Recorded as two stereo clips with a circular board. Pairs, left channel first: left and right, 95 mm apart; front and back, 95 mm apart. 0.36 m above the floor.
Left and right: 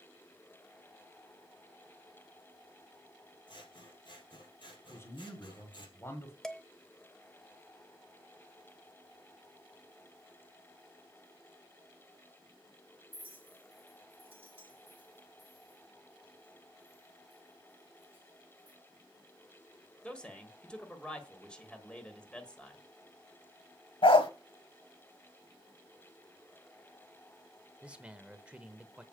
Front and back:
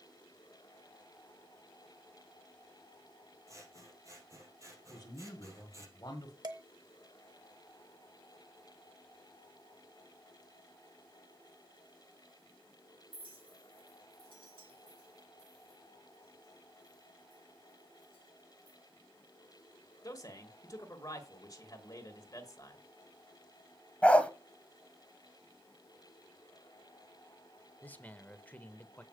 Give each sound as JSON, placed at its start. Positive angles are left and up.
{"t": 3.5, "sound": "scissors", "azimuth_deg": 125, "distance_m": 3.5}
{"t": 4.9, "sound": "a man speaking", "azimuth_deg": 35, "distance_m": 1.4}
{"t": 6.4, "sound": "dishes clattering", "azimuth_deg": 170, "distance_m": 0.9}
{"t": 13.1, "sound": "a clink", "azimuth_deg": -160, "distance_m": 2.5}
{"t": 20.0, "sound": "a man speaking", "azimuth_deg": 15, "distance_m": 1.5}
{"t": 24.0, "sound": "a dog barking", "azimuth_deg": 75, "distance_m": 0.8}
{"t": 27.8, "sound": "a man speaking", "azimuth_deg": -35, "distance_m": 0.8}